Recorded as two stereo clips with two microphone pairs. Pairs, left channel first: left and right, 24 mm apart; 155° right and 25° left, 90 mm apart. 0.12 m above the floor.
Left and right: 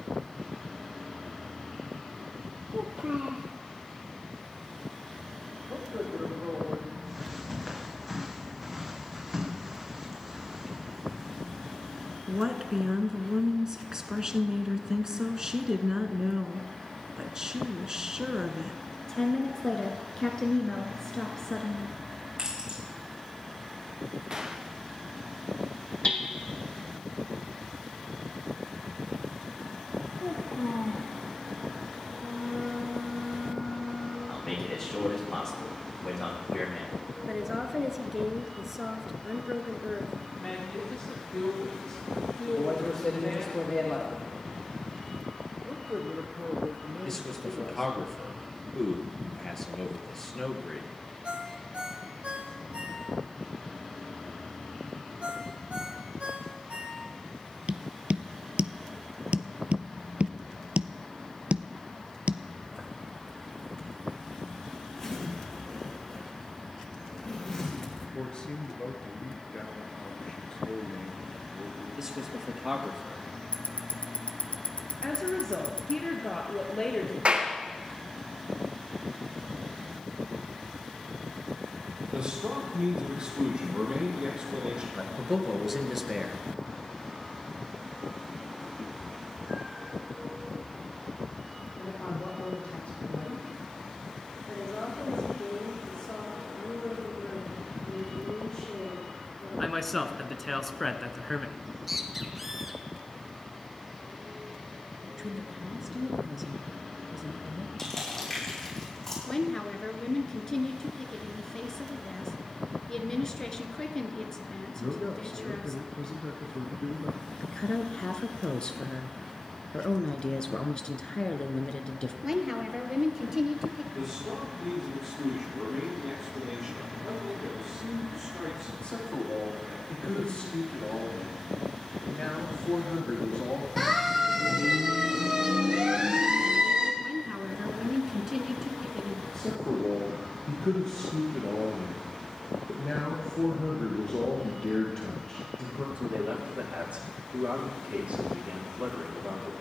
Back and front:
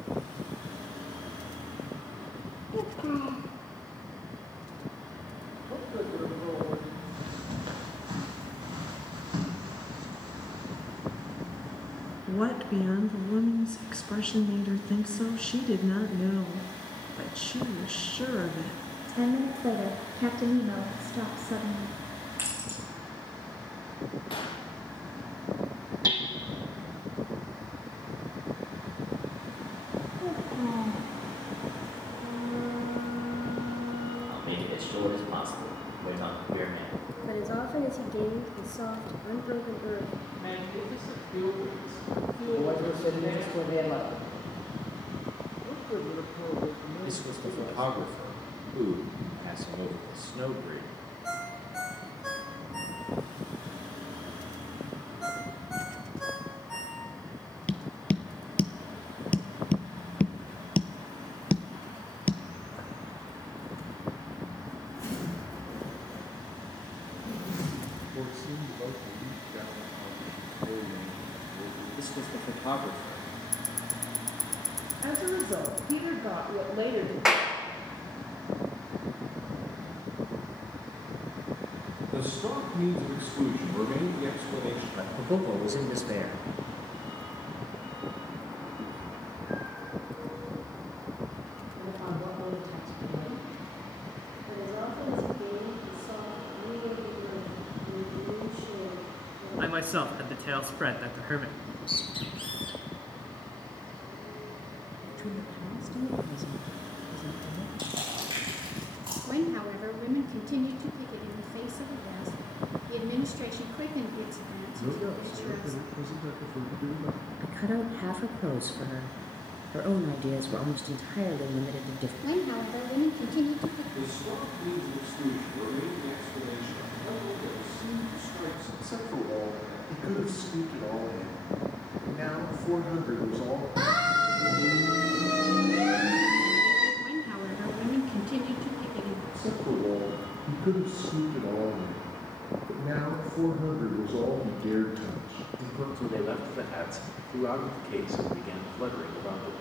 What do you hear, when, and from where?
2.7 s a child speaking: 100° right, 1.9 m
5.7 s a man speaking: 35° right, 10 m
7.0 s footsteps: 5° left, 5.5 m; by 12.2 s 15° right, 7.5 m
12.3 s a woman speaking: 90° right, 1.2 m
19.1 s a woman speaking: 45° left, 1.5 m
22.4 s keys jangling: 30° right, 6 m
24.3 s a gunshot: 140° right, 2 m
26.0 s hammering: 60° left, 3.5 m
30.2 s a child speaking: 95° left, 2 m
32.1 s a flute: 10° left, 4.5 m
34.3 s a man speaking: 25° left, 6 m
37.3 s a woman speaking: 160° right, 1.8 m
40.4 s a woman speaking: 135° left, 5 m
42.5 s a man speaking: 150° left, 5 m
45.6 s a man speaking: straight behind, 2.5 m
47.0 s a man speaking: 25° left, 2.5 m
51.2 s a ringtone: 60° right, 3 m
57.7 s tapping: 80° right, 0.6 m
62.7 s a zipper: 155° left, 5 m
68.2 s a man speaking: 60° left, 2 m
72.0 s a man speaking: 150° right, 3.5 m
73.5 s ticking: 115° left, 1.0 m
75.0 s a woman speaking: 40° left, 2 m
77.2 s a clap: 60° right, 5.5 m
82.1 s a man speaking: 40° right, 4.5 m
84.9 s a man speaking: 10° right, 2 m
88.8 s a cat meowing: 45° right, 2 m
91.8 s a man speaking: 70° left, 8.5 m
94.5 s a woman speaking: 45° left, 8 m
99.6 s a man speaking: 25° left, 1.1 m
101.7 s a bird: 170° right, 1.5 m
105.2 s a woman speaking: 165° right, 1.8 m
107.8 s crushing: 20° left, 6.5 m
109.3 s a woman speaking: 45° left, 1.9 m
114.8 s a man speaking: 60° left, 1.8 m
117.4 s a woman speaking: 75° left, 1.4 m
122.2 s a woman speaking: 150° right, 2.5 m
123.9 s a man speaking: 10° left, 8 m
128.7 s a man speaking: 125° left, 7 m
133.8 s a siren: 15° left, 2 m; by 136.9 s 50° right, 3.5 m
137.0 s a woman speaking: 30° right, 1.8 m
139.3 s a man speaking: 40° left, 3 m
145.9 s a man speaking: 80° right, 7 m